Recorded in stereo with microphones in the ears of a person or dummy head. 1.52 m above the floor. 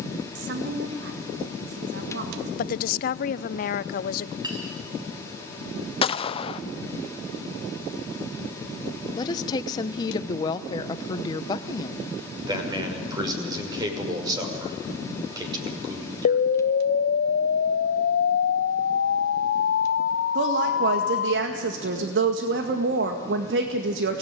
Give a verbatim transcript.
But the discovery of America was a... Let us take some heed of the welfare of her dear Buckingham. That man in prison is incapable of suffering. Can't you conclude here? So likewise did the ancestors of those who evermore, when vacant is your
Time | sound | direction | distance
0.3 | a woman speaking | 65° right (ahead or behind) | 2.0 m
2.6 | a woman speaking | 55° left (ahead or behind) | 0.7 m
4.4 | a clink | 25° right (ahead or behind) | 6 m
6.0 | a gunshot | 30° left (ahead or behind) | 0.6 m
9.2 | a woman speaking | 25° left (ahead or behind) | 1.1 m
12.4 | a man speaking | 25° right (ahead or behind) | 5 m
16.2 | an explosion | 65° left (ahead or behind) | 0.8 m
20.4 | a woman speaking | 80° right | 1.7 m